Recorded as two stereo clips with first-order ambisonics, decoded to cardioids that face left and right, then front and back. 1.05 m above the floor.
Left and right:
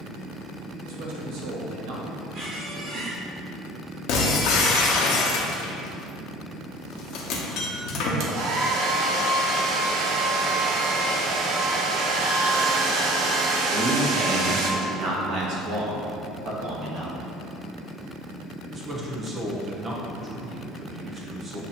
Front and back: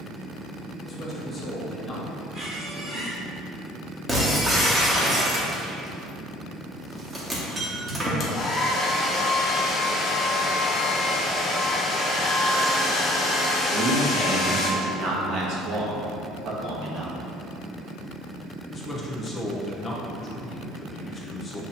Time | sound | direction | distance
0.8 | a man speaking | 80° right | 1.2 m
2.3 | a squeak | 130° right | 1.8 m
4.1 | breaking glass | 100° left | 0.8 m
8.2 | a hair dryer | 60° right | 0.6 m
13.7 | a man speaking | 135° right | 1.1 m
18.7 | a man speaking | 45° right | 0.6 m